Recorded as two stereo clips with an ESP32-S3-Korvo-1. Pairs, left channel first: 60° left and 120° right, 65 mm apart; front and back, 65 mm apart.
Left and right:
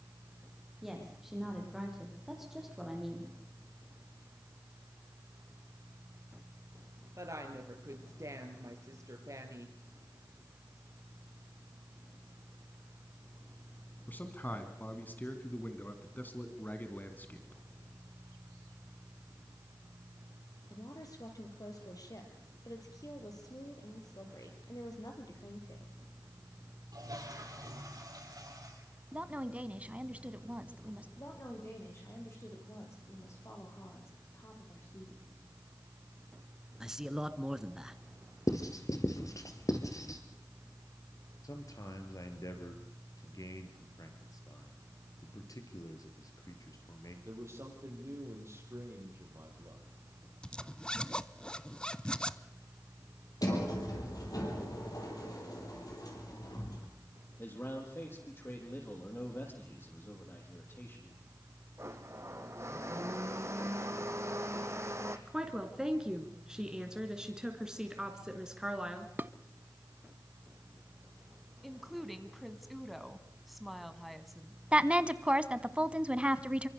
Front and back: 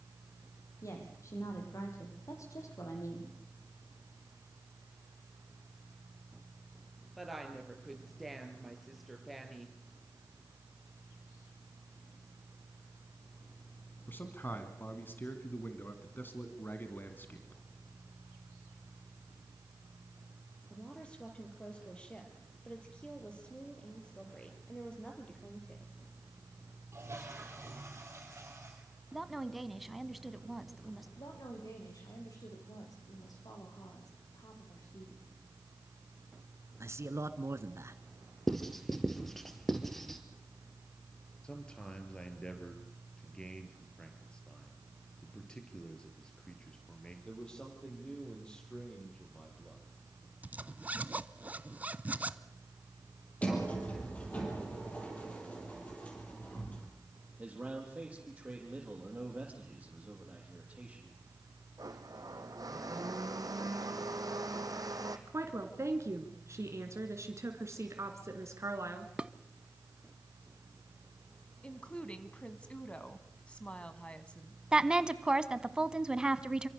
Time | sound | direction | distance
0.8 | a woman speaking | 35° right | 6.5 m
7.2 | a woman speaking | 90° right | 4.5 m
14.1 | a man speaking | 25° left | 2.0 m
20.7 | a woman speaking | 75° left | 5.5 m
26.9 | a toilet flushing | 135° right | 4.5 m
29.1 | a woman speaking | 95° right | 1.3 m
31.2 | a woman speaking | 15° left | 8 m
36.8 | a man speaking | 160° left | 1.5 m
38.5 | writing | 85° left | 2.5 m
41.4 | a man speaking | 75° left | 4 m
47.2 | a man speaking | 75° right | 6.5 m
50.4 | a zipper | 130° left | 0.7 m
53.4 | a sliding door | 70° left | 6.5 m
57.4 | a man speaking | 110° left | 7.5 m
61.8 | a blender | 165° right | 2 m
65.3 | a woman speaking | 160° left | 2.5 m
69.2 | dishes clattering | 125° right | 0.8 m
71.6 | a woman speaking | 30° right | 1.6 m
74.7 | a woman speaking | 140° right | 1.0 m